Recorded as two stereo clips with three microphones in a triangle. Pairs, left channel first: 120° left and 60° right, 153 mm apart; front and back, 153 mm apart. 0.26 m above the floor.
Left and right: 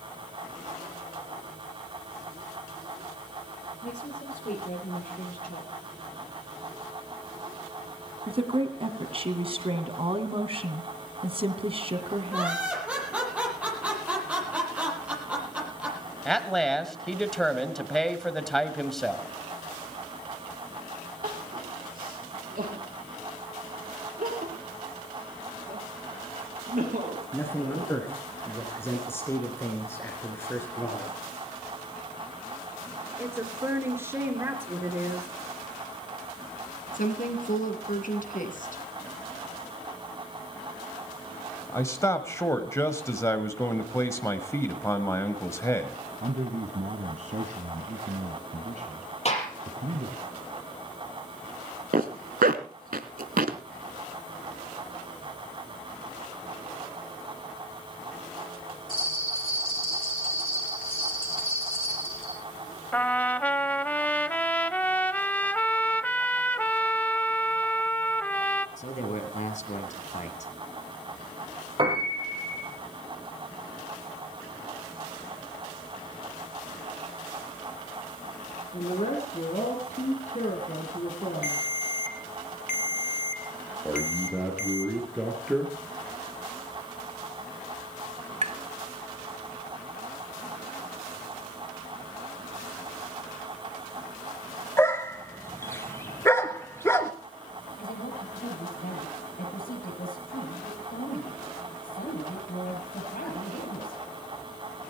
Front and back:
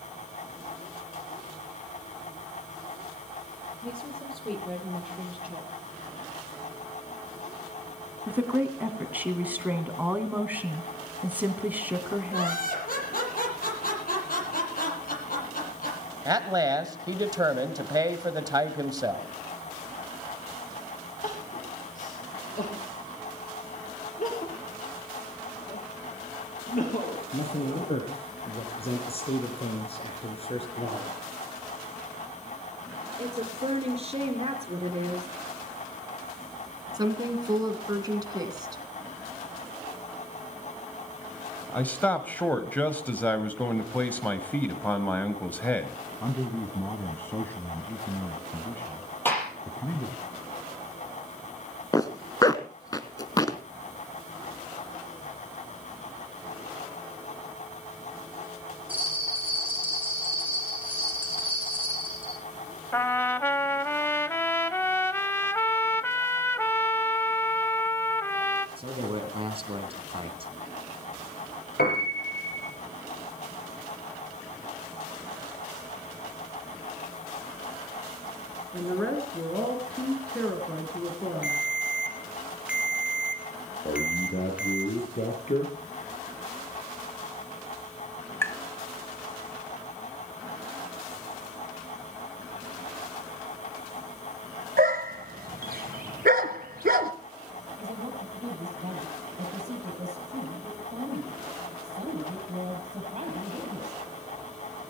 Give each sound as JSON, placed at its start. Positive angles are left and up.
{"t": 3.8, "sound": "a woman speaking", "azimuth_deg": 80, "distance_m": 8.0}
{"t": 8.3, "sound": "a woman speaking", "azimuth_deg": -105, "distance_m": 2.5}
{"t": 12.3, "sound": "laughter", "azimuth_deg": 20, "distance_m": 7.5}
{"t": 16.2, "sound": "a man speaking", "azimuth_deg": -155, "distance_m": 1.5}
{"t": 21.2, "sound": "crying", "azimuth_deg": -35, "distance_m": 8.0}
{"t": 27.3, "sound": "a man speaking", "azimuth_deg": 45, "distance_m": 3.0}
{"t": 33.2, "sound": "a woman speaking", "azimuth_deg": -130, "distance_m": 3.0}
{"t": 36.9, "sound": "a woman speaking", "azimuth_deg": 120, "distance_m": 3.0}
{"t": 41.7, "sound": "a man speaking", "azimuth_deg": 70, "distance_m": 1.2}
{"t": 46.2, "sound": "a man speaking", "azimuth_deg": -75, "distance_m": 1.5}
{"t": 49.2, "sound": "a gunshot", "azimuth_deg": 75, "distance_m": 6.0}
{"t": 51.9, "sound": "a zipper", "azimuth_deg": -65, "distance_m": 1.2}
{"t": 58.9, "sound": "a bell", "azimuth_deg": 100, "distance_m": 9.5}
{"t": 62.9, "sound": "a trumpet", "azimuth_deg": 55, "distance_m": 0.7}
{"t": 68.8, "sound": "a man speaking", "azimuth_deg": 140, "distance_m": 2.5}
{"t": 71.8, "sound": "a piano", "azimuth_deg": -5, "distance_m": 7.0}
{"t": 78.7, "sound": "a woman speaking", "azimuth_deg": 80, "distance_m": 3.0}
{"t": 81.4, "sound": "a ringtone", "azimuth_deg": 100, "distance_m": 1.9}
{"t": 83.8, "sound": "a man speaking", "azimuth_deg": 30, "distance_m": 3.5}
{"t": 88.4, "sound": "tapping", "azimuth_deg": -70, "distance_m": 0.8}
{"t": 94.8, "sound": "a dog barking", "azimuth_deg": -170, "distance_m": 1.3}
{"t": 97.8, "sound": "a woman speaking", "azimuth_deg": 135, "distance_m": 8.0}